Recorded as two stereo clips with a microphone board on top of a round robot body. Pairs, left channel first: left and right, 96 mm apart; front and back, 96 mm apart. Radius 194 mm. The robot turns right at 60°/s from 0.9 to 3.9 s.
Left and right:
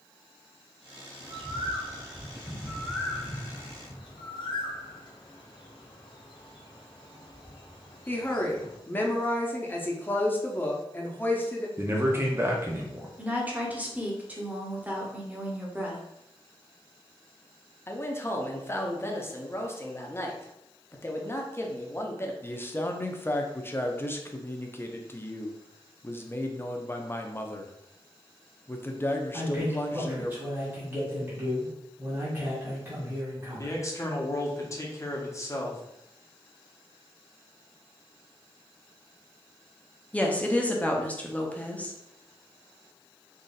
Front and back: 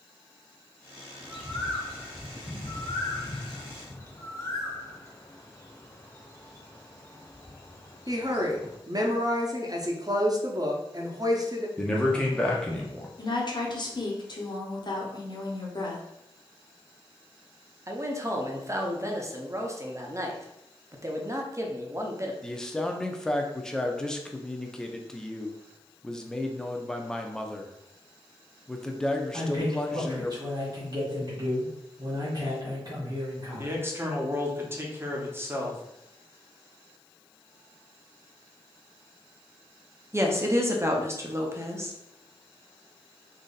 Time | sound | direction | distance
1.2 | a bird | 105° right | 1.2 m
8.1 | a woman speaking | 150° left | 1.0 m
11.8 | a man speaking | 70° right | 1.0 m
13.2 | a woman speaking | 20° right | 1.3 m
17.9 | a man speaking | 140° left | 0.9 m
22.4 | a man speaking | 75° left | 0.8 m
29.3 | a man speaking | 155° right | 1.9 m
33.6 | a man speaking | 125° left | 1.2 m
40.1 | a woman speaking | 150° left | 1.0 m